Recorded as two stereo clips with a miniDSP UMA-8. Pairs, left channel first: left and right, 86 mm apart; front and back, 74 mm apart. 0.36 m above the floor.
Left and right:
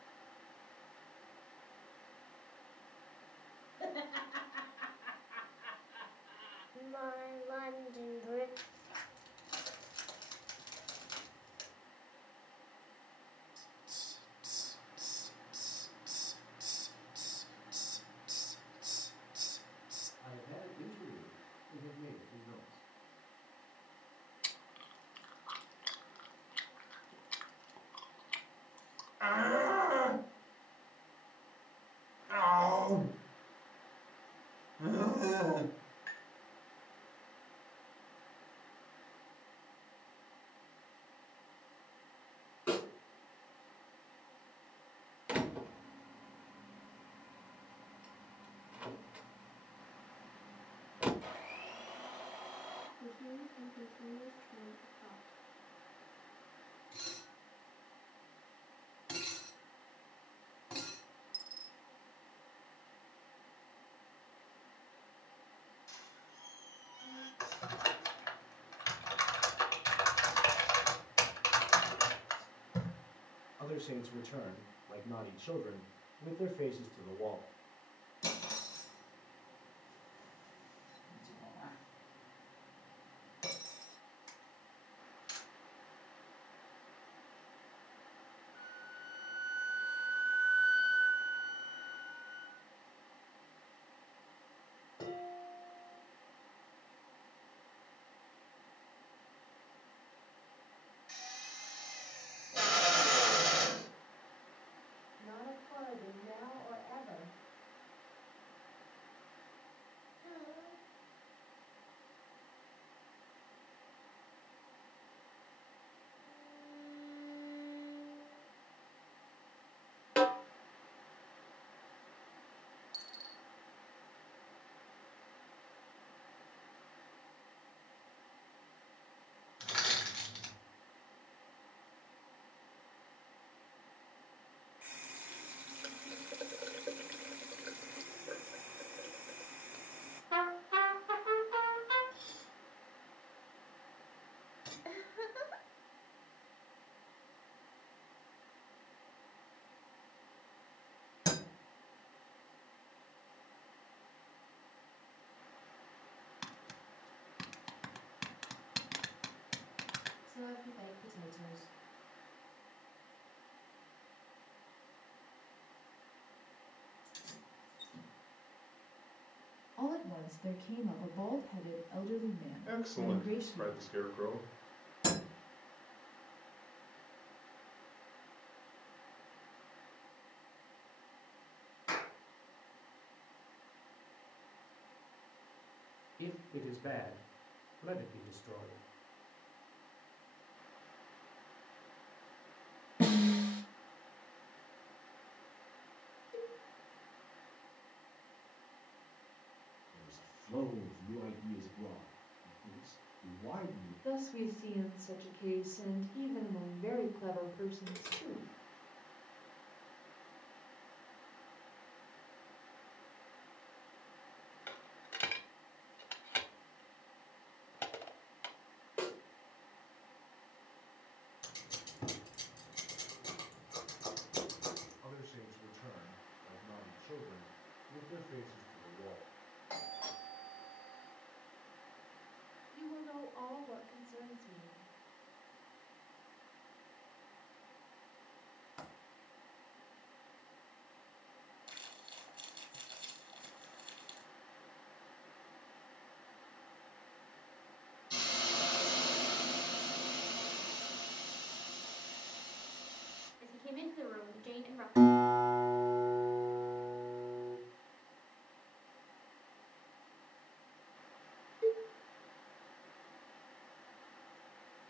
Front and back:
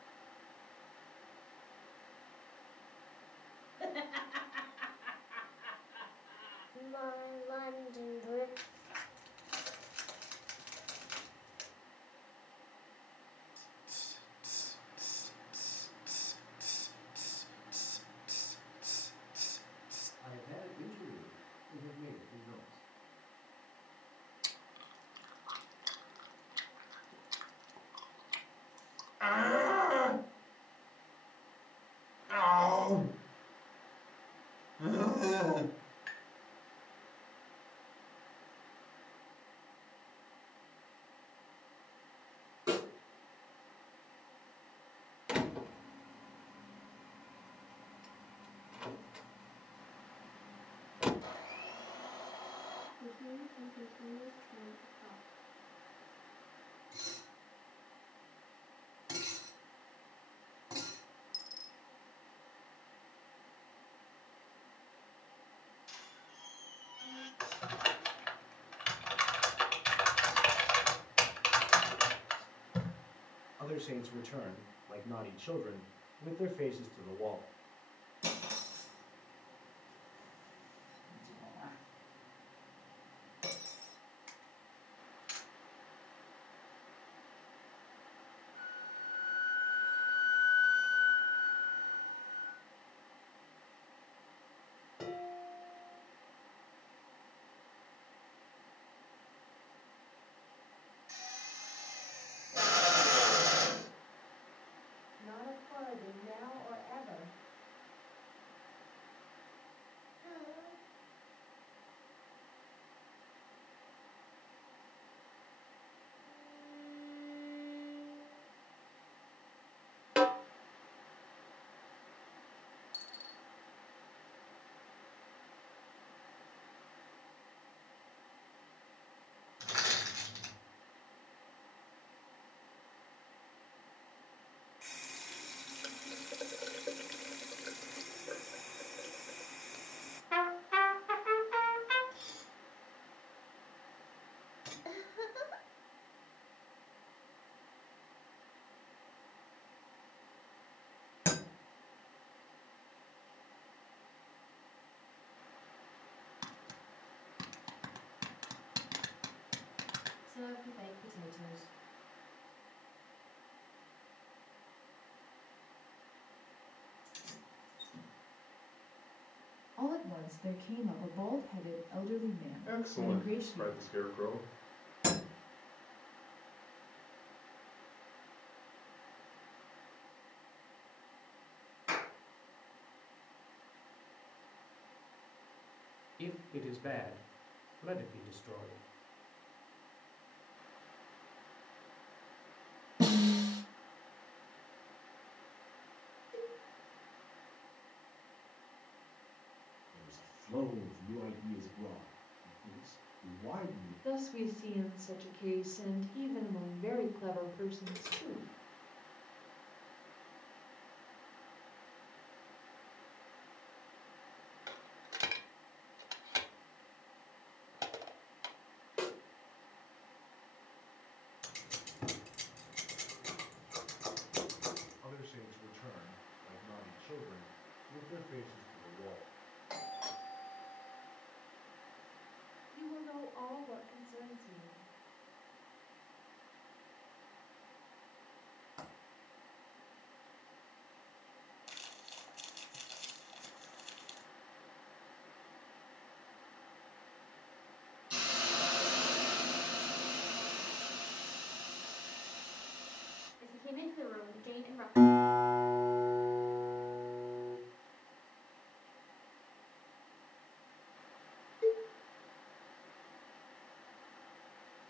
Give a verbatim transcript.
My London Bridge. I have had an interview with a great result. Ah! Oh! Ah! Return from continuous train to stop. Other saints return, like naughty children, with their faces to the wall. Not a clothing, now or ever. Serve with baked potatoes. All at once there came up a bald-headed elderly man. Excellent, cried the Scarecrow. If it is bad, let it be destroyed. There's a flow of new ideas abroad, methinks, to widen... Thus we see in such a case, and even among very clever persons too. Other saints return, like naughty children, with their faces to the wall. You will know all what concerns me. As he came into the room, Jane interrupted.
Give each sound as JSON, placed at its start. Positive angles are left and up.
{"t": 3.8, "sound": "laughter", "azimuth_deg": 100, "distance_m": 1.5}
{"t": 6.8, "sound": "singing", "azimuth_deg": -20, "distance_m": 0.6}
{"t": 8.6, "sound": "a crack", "azimuth_deg": 110, "distance_m": 1.5}
{"t": 13.6, "sound": "a hiss", "azimuth_deg": -65, "distance_m": 0.5}
{"t": 20.2, "sound": "a man speaking", "azimuth_deg": 130, "distance_m": 3.5}
{"t": 24.4, "sound": "chewing", "azimuth_deg": 160, "distance_m": 0.7}
{"t": 29.2, "sound": "a shout", "azimuth_deg": -105, "distance_m": 1.0}
{"t": 36.1, "sound": "tapping", "azimuth_deg": 75, "distance_m": 1.7}
{"t": 42.7, "sound": "a snare drum", "azimuth_deg": 155, "distance_m": 3.0}
{"t": 45.3, "sound": "a door slam", "azimuth_deg": -130, "distance_m": 0.5}
{"t": 51.2, "sound": "a blender", "azimuth_deg": -10, "distance_m": 1.5}
{"t": 53.0, "sound": "a woman speaking", "azimuth_deg": 155, "distance_m": 2.0}
{"t": 56.9, "sound": "dishes clattering", "azimuth_deg": 165, "distance_m": 1.4}
{"t": 61.3, "sound": "a dropped coin", "azimuth_deg": -20, "distance_m": 0.7}
{"t": 65.9, "sound": "a squeak", "azimuth_deg": 80, "distance_m": 0.9}
{"t": 67.4, "sound": "typing on a keyboard", "azimuth_deg": 70, "distance_m": 0.6}
{"t": 73.6, "sound": "a man speaking", "azimuth_deg": 105, "distance_m": 2.5}
{"t": 78.2, "sound": "cutlery clinking", "azimuth_deg": 135, "distance_m": 1.1}
{"t": 84.3, "sound": "a camera shutter", "azimuth_deg": 115, "distance_m": 2.5}
{"t": 88.5, "sound": "a flute", "azimuth_deg": 155, "distance_m": 3.0}
{"t": 95.0, "sound": "dishes clattering", "azimuth_deg": 90, "distance_m": 1.5}
{"t": 101.1, "sound": "a drill", "azimuth_deg": 170, "distance_m": 1.6}
{"t": 105.2, "sound": "a woman speaking", "azimuth_deg": 100, "distance_m": 2.5}
{"t": 110.2, "sound": "a child speaking", "azimuth_deg": 85, "distance_m": 1.7}
{"t": 116.2, "sound": "a violin", "azimuth_deg": 45, "distance_m": 1.2}
{"t": 120.2, "sound": "a snare drum", "azimuth_deg": 135, "distance_m": 0.9}
{"t": 122.9, "sound": "a dropped coin", "azimuth_deg": -60, "distance_m": 0.7}
{"t": 129.6, "sound": "crushing", "azimuth_deg": 165, "distance_m": 2.5}
{"t": 134.8, "sound": "a running tap", "azimuth_deg": -90, "distance_m": 0.5}
{"t": 140.3, "sound": "a trumpet", "azimuth_deg": -85, "distance_m": 1.2}
{"t": 142.1, "sound": "dishes clattering", "azimuth_deg": 105, "distance_m": 1.9}
{"t": 144.8, "sound": "a giggle", "azimuth_deg": 25, "distance_m": 0.6}
{"t": 151.2, "sound": "breaking glass", "azimuth_deg": 55, "distance_m": 1.2}
{"t": 156.4, "sound": "tapping", "azimuth_deg": 180, "distance_m": 0.6}
{"t": 160.3, "sound": "a woman speaking", "azimuth_deg": -105, "distance_m": 1.8}
{"t": 167.1, "sound": "keys jangling", "azimuth_deg": 110, "distance_m": 2.5}
{"t": 169.8, "sound": "a woman speaking", "azimuth_deg": 135, "distance_m": 2.0}
{"t": 172.7, "sound": "a man speaking", "azimuth_deg": 0, "distance_m": 1.0}
{"t": 175.0, "sound": "breaking glass", "azimuth_deg": 120, "distance_m": 3.5}
{"t": 181.9, "sound": "a clap", "azimuth_deg": 130, "distance_m": 2.5}
{"t": 186.2, "sound": "a man speaking", "azimuth_deg": 65, "distance_m": 1.2}
{"t": 193.0, "sound": "a snare drum", "azimuth_deg": 155, "distance_m": 3.0}
{"t": 196.3, "sound": "a cowbell", "azimuth_deg": 95, "distance_m": 1.2}
{"t": 199.9, "sound": "a man speaking", "azimuth_deg": 140, "distance_m": 2.0}
{"t": 204.0, "sound": "a woman speaking", "azimuth_deg": 60, "distance_m": 1.0}
{"t": 207.9, "sound": "crushing", "azimuth_deg": 150, "distance_m": 2.0}
{"t": 214.7, "sound": "a dropped coin", "azimuth_deg": 150, "distance_m": 0.6}
{"t": 219.0, "sound": "a snare drum", "azimuth_deg": 55, "distance_m": 1.0}
{"t": 221.4, "sound": "scissors", "azimuth_deg": 80, "distance_m": 1.4}
{"t": 225.0, "sound": "a man speaking", "azimuth_deg": -115, "distance_m": 1.7}
{"t": 229.7, "sound": "a doorbell", "azimuth_deg": 120, "distance_m": 1.3}
{"t": 232.7, "sound": "a woman speaking", "azimuth_deg": 20, "distance_m": 0.9}
{"t": 238.8, "sound": "a dropped coin", "azimuth_deg": 170, "distance_m": 1.5}
{"t": 241.7, "sound": "crumpling", "azimuth_deg": -90, "distance_m": 1.7}
{"t": 248.1, "sound": "a hiss", "azimuth_deg": 110, "distance_m": 3.0}
{"t": 253.4, "sound": "a woman speaking", "azimuth_deg": 15, "distance_m": 1.5}
{"t": 254.9, "sound": "a guitar", "azimuth_deg": -135, "distance_m": 0.9}
{"t": 261.6, "sound": "a cowbell", "azimuth_deg": -50, "distance_m": 1.1}